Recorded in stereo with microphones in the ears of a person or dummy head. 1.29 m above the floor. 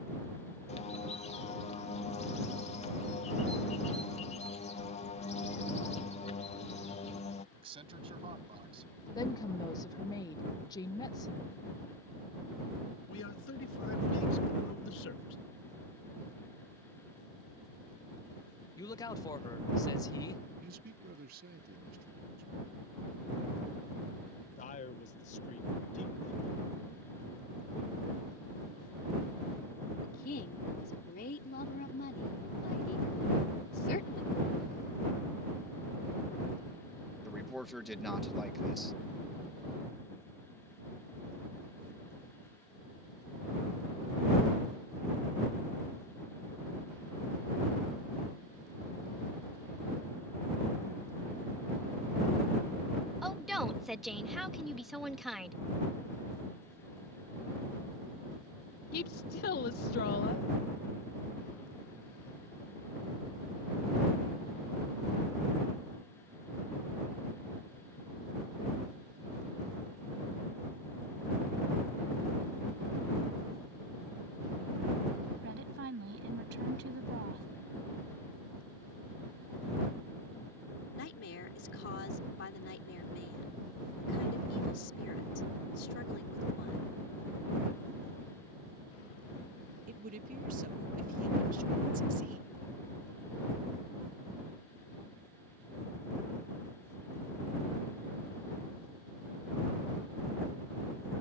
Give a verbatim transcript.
Eccentrics or hotbox. Then come those of her maid, Jane Metzen. We are thirty-five leagues above the surface. You look out for her, says he. You speak rather sadly, Mister Welchman. Dire was the street, deeply. The king was a great lover of money, lady. Certainly. The reporter did not like this. Said Jane. How can you be so unkind? Keep still, Estrella. Read it finally and returned to the broth. Nightmare is caused by the nightmare man. Kind of evil spirit, struggling with one. It would appear so if he and Mister would succeed.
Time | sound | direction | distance
0.7 | a bird | 35° left (ahead or behind) | ?
7.5 | a man speaking | 35° right (ahead or behind) | ?
9.2 | a woman speaking | 20° left (ahead or behind) | ?
13.1 | a man speaking | 75° left (ahead or behind) | ?
18.8 | a man speaking | 20° left (ahead or behind) | ?
20.6 | a man speaking | 55° right (ahead or behind) | ?
24.6 | a man speaking | 45° left (ahead or behind) | ?
30.0 | a woman speaking | 55° left (ahead or behind) | ?
37.2 | a man speaking | centre (ahead or behind) | ?
53.2 | a woman speaking | centre (ahead or behind) | ?
58.9 | a woman speaking | 60° left (ahead or behind) | ?
75.4 | a woman speaking | 80° right | ?
80.9 | a woman speaking | 75° left (ahead or behind) | ?
89.9 | a woman speaking | 50° right (ahead or behind) | ?